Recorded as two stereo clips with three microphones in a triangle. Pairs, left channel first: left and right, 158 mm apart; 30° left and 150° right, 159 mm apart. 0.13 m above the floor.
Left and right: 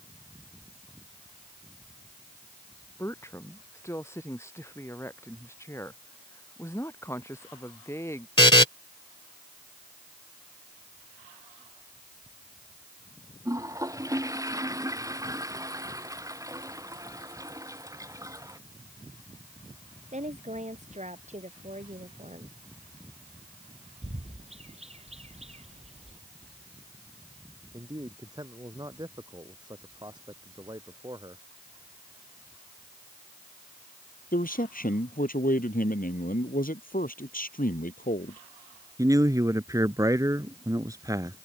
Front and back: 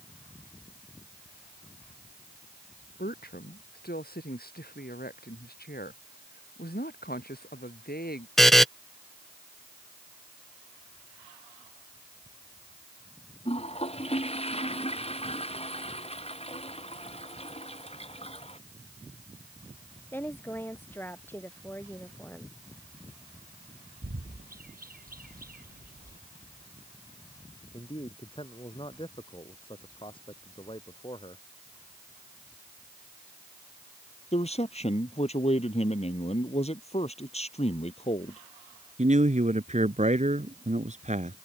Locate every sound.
3.0 s a woman speaking: 15° left
8.4 s a buzzer: 120° left
13.4 s a toilet flushing: 20° right
20.1 s a woman speaking: 45° right
24.0 s a bird: 135° right
27.7 s a man speaking: 25° right
34.3 s a man speaking: 75° left
39.0 s a man speaking: 150° right